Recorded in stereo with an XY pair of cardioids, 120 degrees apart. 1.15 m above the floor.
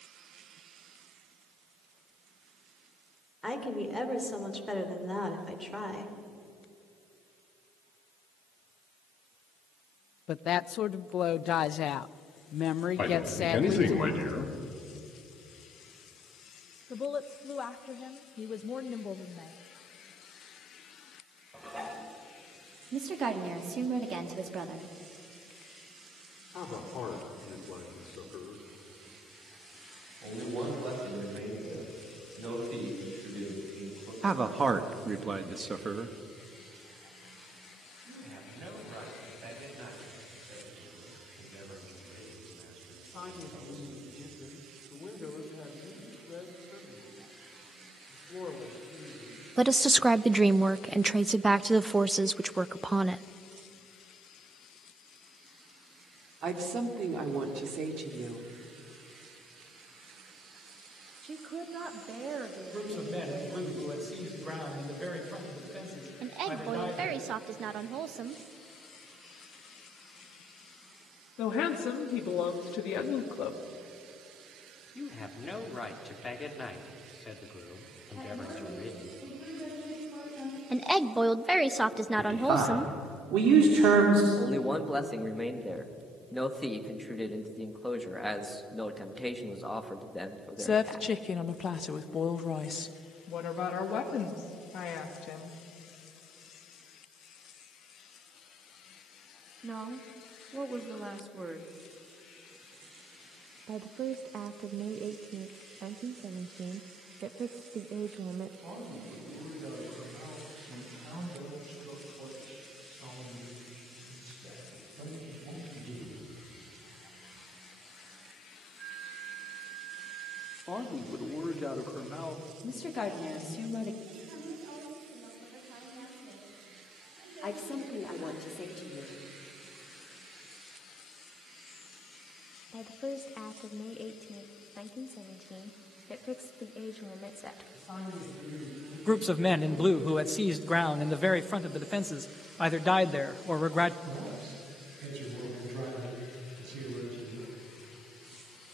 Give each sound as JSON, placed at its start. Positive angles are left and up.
{"t": 3.4, "sound": "a woman speaking", "azimuth_deg": 0, "distance_m": 3.5}
{"t": 10.3, "sound": "a woman speaking", "azimuth_deg": 60, "distance_m": 0.5}
{"t": 13.0, "sound": "a man speaking", "azimuth_deg": 40, "distance_m": 3.0}
{"t": 16.9, "sound": "a woman speaking", "azimuth_deg": 40, "distance_m": 0.8}
{"t": 21.5, "sound": "dishes clattering", "azimuth_deg": -5, "distance_m": 3.5}
{"t": 22.9, "sound": "a woman speaking", "azimuth_deg": -45, "distance_m": 2.5}
{"t": 26.5, "sound": "a man speaking", "azimuth_deg": 55, "distance_m": 4.0}
{"t": 30.2, "sound": "a man speaking", "azimuth_deg": -55, "distance_m": 7.0}
{"t": 34.2, "sound": "a man speaking", "azimuth_deg": -30, "distance_m": 1.4}
{"t": 38.1, "sound": "a man speaking", "azimuth_deg": -55, "distance_m": 9.0}
{"t": 43.0, "sound": "a man speaking", "azimuth_deg": 30, "distance_m": 4.0}
{"t": 49.6, "sound": "a woman speaking", "azimuth_deg": -15, "distance_m": 0.6}
{"t": 56.4, "sound": "a woman speaking", "azimuth_deg": -50, "distance_m": 3.0}
{"t": 61.2, "sound": "a woman speaking", "azimuth_deg": -40, "distance_m": 2.5}
{"t": 62.7, "sound": "a man speaking", "azimuth_deg": -15, "distance_m": 5.5}
{"t": 66.2, "sound": "a woman speaking", "azimuth_deg": -60, "distance_m": 1.1}
{"t": 71.4, "sound": "a woman speaking", "azimuth_deg": 65, "distance_m": 2.0}
{"t": 75.0, "sound": "a man speaking", "azimuth_deg": 25, "distance_m": 3.0}
{"t": 78.1, "sound": "a woman speaking", "azimuth_deg": -10, "distance_m": 9.5}
{"t": 80.7, "sound": "a woman speaking", "azimuth_deg": -5, "distance_m": 1.0}
{"t": 82.2, "sound": "a man speaking", "azimuth_deg": -65, "distance_m": 3.0}
{"t": 84.4, "sound": "a man speaking", "azimuth_deg": 5, "distance_m": 2.5}
{"t": 90.6, "sound": "a woman speaking", "azimuth_deg": 40, "distance_m": 1.3}
{"t": 93.3, "sound": "a woman speaking", "azimuth_deg": 55, "distance_m": 2.0}
{"t": 99.6, "sound": "a woman speaking", "azimuth_deg": -20, "distance_m": 2.5}
{"t": 103.7, "sound": "a woman speaking", "azimuth_deg": -50, "distance_m": 1.0}
{"t": 108.6, "sound": "a man speaking", "azimuth_deg": -50, "distance_m": 10.0}
{"t": 115.0, "sound": "a man speaking", "azimuth_deg": -60, "distance_m": 8.5}
{"t": 118.8, "sound": "a flute", "azimuth_deg": -35, "distance_m": 2.5}
{"t": 120.7, "sound": "a man speaking", "azimuth_deg": 15, "distance_m": 2.5}
{"t": 122.6, "sound": "a woman speaking", "azimuth_deg": 30, "distance_m": 3.5}
{"t": 124.1, "sound": "a woman speaking", "azimuth_deg": -65, "distance_m": 6.5}
{"t": 127.4, "sound": "a woman speaking", "azimuth_deg": 30, "distance_m": 3.0}
{"t": 132.7, "sound": "a woman speaking", "azimuth_deg": 25, "distance_m": 1.8}
{"t": 137.7, "sound": "a man speaking", "azimuth_deg": 30, "distance_m": 10.0}
{"t": 139.1, "sound": "a man speaking", "azimuth_deg": 15, "distance_m": 0.9}
{"t": 144.1, "sound": "a man speaking", "azimuth_deg": -60, "distance_m": 7.0}